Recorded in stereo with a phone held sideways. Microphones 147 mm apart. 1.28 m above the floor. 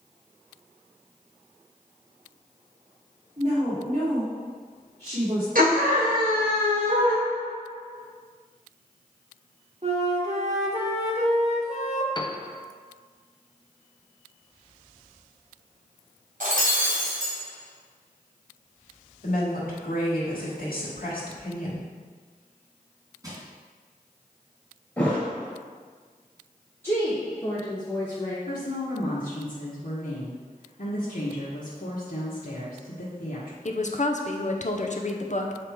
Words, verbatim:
No, no, she was... The men got grave as if they suppressed opinion. Gee! Thornton's voice rang. Personal remonstrances were vain, and the stranger was forced downstairs to the theatrical. It was Crosby who had told her to read the book.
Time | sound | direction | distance
3.4 | a woman speaking | 45° right (ahead or behind) | 3 m
5.5 | a scream | 70° right (ahead or behind) | 1.7 m
9.8 | a flute | 50° right (ahead or behind) | 1.2 m
12.2 | a piano | 35° left (ahead or behind) | 0.5 m
16.4 | breaking glass | 65° right (ahead or behind) | 3 m
19.2 | a woman speaking | 75° left (ahead or behind) | 2 m
23.2 | crushing | 25° right (ahead or behind) | 2.5 m
25.0 | a thud | 5° left (ahead or behind) | 2.5 m
26.8 | a woman speaking | 15° left (ahead or behind) | 1.0 m
28.5 | a woman speaking | 80° left | 1.5 m
33.6 | a woman speaking | 55° left (ahead or behind) | 0.7 m